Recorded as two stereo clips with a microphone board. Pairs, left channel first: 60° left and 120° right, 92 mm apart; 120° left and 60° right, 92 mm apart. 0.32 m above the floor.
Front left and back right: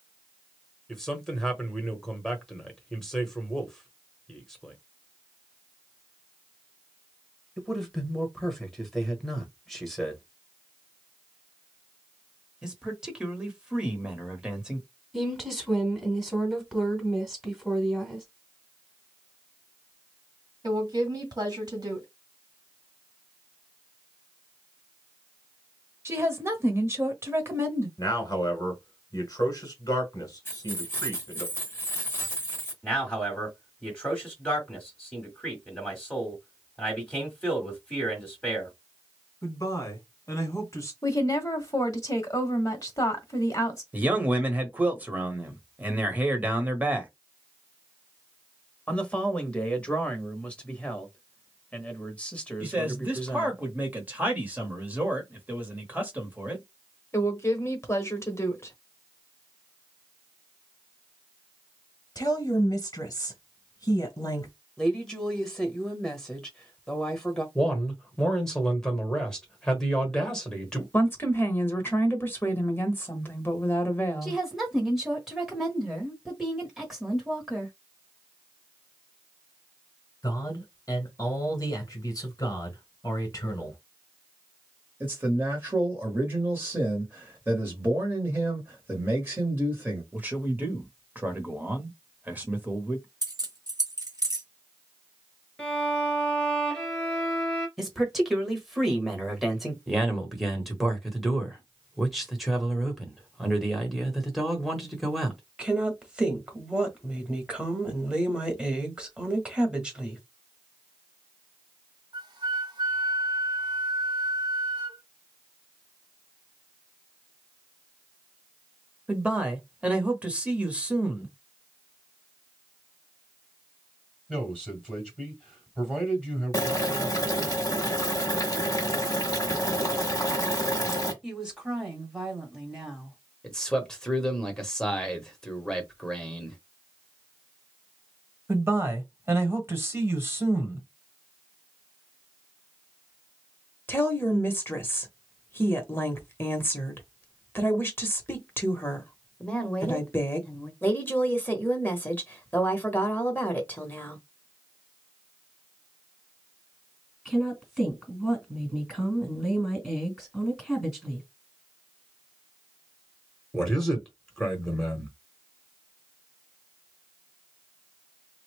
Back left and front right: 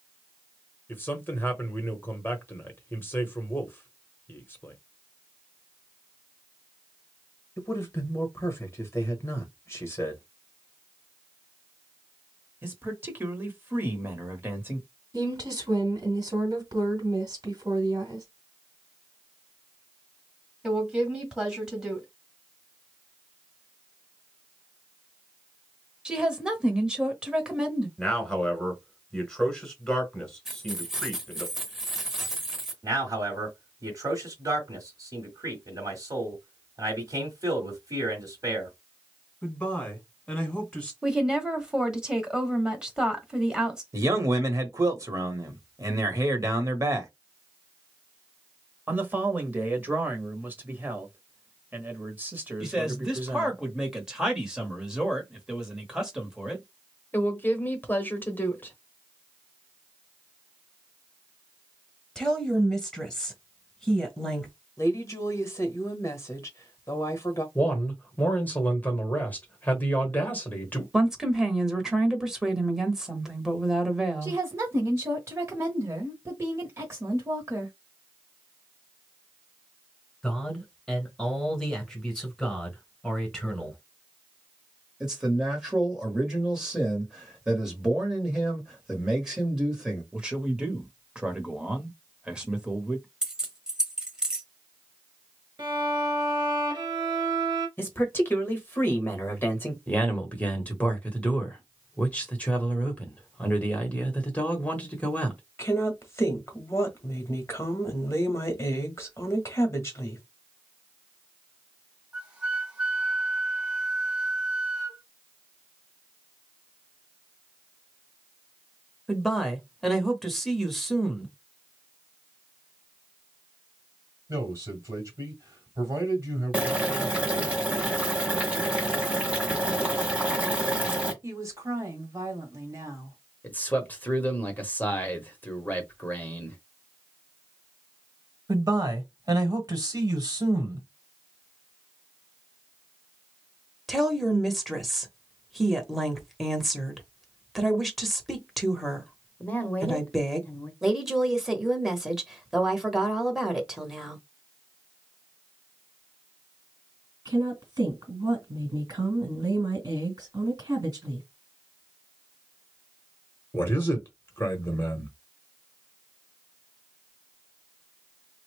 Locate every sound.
0.9 s a man speaking: 140° left, 1.0 m
7.6 s a man speaking: 145° left, 1.1 m
12.6 s a man speaking: 55° right, 1.1 m
15.1 s a woman speaking: 30° right, 1.7 m
20.6 s a woman speaking: 140° right, 1.9 m
26.1 s a woman speaking: 130° right, 0.9 m
28.0 s a man speaking: 40° left, 1.9 m
30.4 s keys jangling: 25° left, 1.0 m
32.8 s a man speaking: 20° right, 1.4 m
39.4 s a man speaking: 55° left, 1.6 m
41.0 s a woman speaking: 20° left, 1.2 m
43.9 s a man speaking: 65° right, 1.0 m
48.9 s a man speaking: 10° right, 1.0 m
52.6 s a man speaking: 130° right, 1.1 m
57.1 s a woman speaking: 75° left, 0.9 m
62.1 s a woman speaking: 35° left, 1.9 m
64.8 s a woman speaking: 145° left, 1.2 m
67.5 s a man speaking: 130° left, 1.2 m
70.9 s a woman speaking: 20° left, 1.1 m
74.2 s a woman speaking: 40° right, 1.0 m
80.2 s a man speaking: 35° left, 1.9 m
85.0 s a man speaking: 135° right, 1.1 m
90.1 s a man speaking: 120° right, 0.9 m
93.2 s keys jangling: 140° right, 0.9 m
95.6 s a violin: 25° right, 1.5 m
97.8 s a man speaking: 155° left, 1.3 m
99.9 s a man speaking: 155° left, 1.1 m
105.6 s a woman speaking: 165° left, 1.3 m
112.1 s a flute: 135° right, 1.1 m
119.1 s a man speaking: 160° right, 0.9 m
124.3 s a man speaking: 20° right, 1.8 m
126.5 s boiling: 15° left, 1.0 m
131.2 s a woman speaking: 45° right, 1.7 m
133.4 s a man speaking: 130° left, 0.9 m
138.5 s a man speaking: 75° right, 1.2 m
143.9 s a woman speaking: 35° left, 0.9 m
149.4 s a woman speaking: 115° left, 0.8 m
150.8 s a woman speaking: 20° left, 1.0 m
157.2 s a woman speaking: 25° right, 2.0 m
163.5 s a man speaking: 140° left, 0.9 m